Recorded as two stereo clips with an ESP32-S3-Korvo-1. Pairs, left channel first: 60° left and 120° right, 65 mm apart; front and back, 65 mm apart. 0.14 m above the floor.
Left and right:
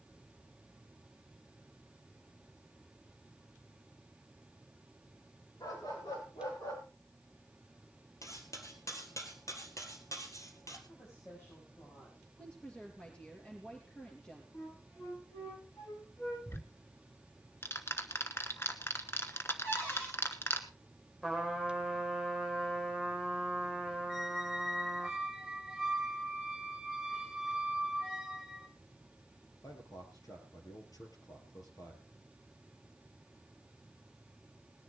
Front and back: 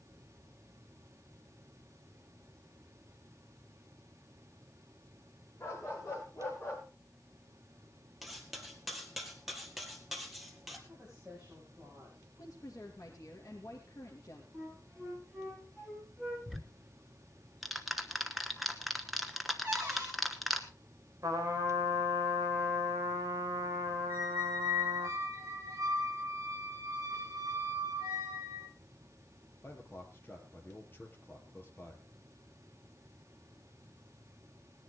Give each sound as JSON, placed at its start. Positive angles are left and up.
{"t": 5.6, "sound": "a dog barking", "azimuth_deg": 50, "distance_m": 6.5}
{"t": 8.2, "sound": "cutlery clinking", "azimuth_deg": 95, "distance_m": 2.0}
{"t": 10.9, "sound": "a woman speaking", "azimuth_deg": 100, "distance_m": 6.0}
{"t": 12.4, "sound": "a woman speaking", "azimuth_deg": -5, "distance_m": 2.0}
{"t": 14.5, "sound": "a flute", "azimuth_deg": 80, "distance_m": 8.0}
{"t": 16.5, "sound": "ticking", "azimuth_deg": 95, "distance_m": 1.1}
{"t": 19.6, "sound": "a cupboard door", "azimuth_deg": 115, "distance_m": 5.0}
{"t": 21.2, "sound": "a trumpet", "azimuth_deg": 145, "distance_m": 5.5}
{"t": 24.1, "sound": "a squeak", "azimuth_deg": 140, "distance_m": 4.0}
{"t": 29.6, "sound": "a man speaking", "azimuth_deg": 55, "distance_m": 3.0}